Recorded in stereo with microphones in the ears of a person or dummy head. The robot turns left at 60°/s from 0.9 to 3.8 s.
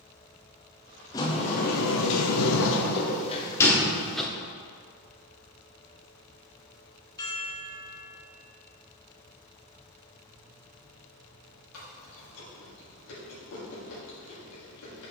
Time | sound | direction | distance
1.1 | a sliding door | 165° left | 0.8 m
7.2 | a chime | 20° left (ahead or behind) | 1.2 m
11.7 | chewing | 80° left | 2.5 m